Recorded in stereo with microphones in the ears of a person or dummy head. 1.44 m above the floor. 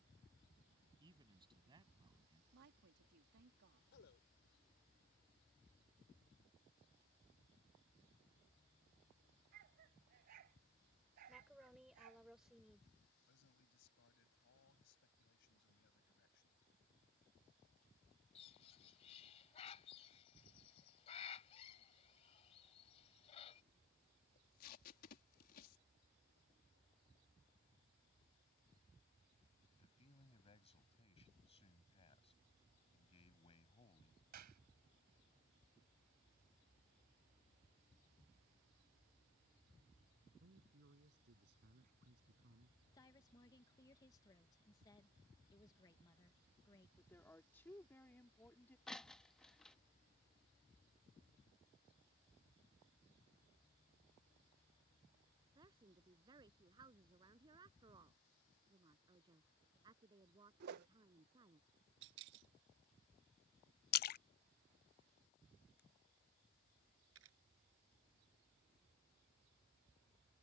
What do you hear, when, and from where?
1.0 s a man speaking: 25° right (ahead or behind)
2.5 s a woman speaking: 70° right (ahead or behind)
3.9 s a man speaking: 65° left (ahead or behind)
9.5 s a dog barking: 60° right (ahead or behind)
11.3 s a woman speaking: centre (ahead or behind)
13.3 s a man speaking: 65° left (ahead or behind)
18.4 s a bird: 35° left (ahead or behind)
24.4 s tape being pulled: 55° left (ahead or behind)
29.7 s a man speaking: 35° left (ahead or behind)
34.3 s a clap: 55° right (ahead or behind)
40.4 s a man speaking: 60° right (ahead or behind)
42.9 s a woman speaking: 25° left (ahead or behind)
47.0 s a woman speaking: 15° left (ahead or behind)
48.9 s breaking glass: 5° left (ahead or behind)
55.5 s a woman speaking: 25° right (ahead or behind)
60.6 s a whoosh: 60° right (ahead or behind)
62.0 s keys jangling: 65° right (ahead or behind)
63.9 s a splash: 55° left (ahead or behind)
67.2 s a camera shutter: 75° right (ahead or behind)